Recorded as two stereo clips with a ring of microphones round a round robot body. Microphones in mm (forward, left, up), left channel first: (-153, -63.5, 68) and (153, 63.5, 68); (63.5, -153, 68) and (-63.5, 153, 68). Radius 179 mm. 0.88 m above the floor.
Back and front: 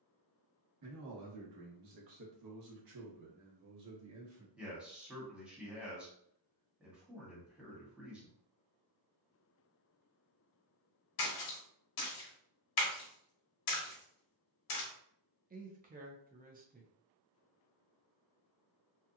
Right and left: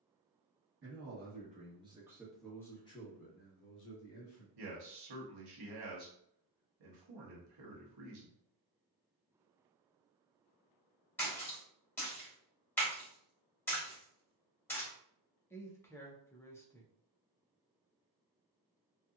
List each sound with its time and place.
0.8 s a man speaking: 60° left, 1.4 m; by 4.5 s 25° right, 1.5 m
4.6 s a man speaking: 110° left, 1.3 m
11.2 s a splash: 150° right, 0.9 m
15.5 s a man speaking: 5° left, 0.7 m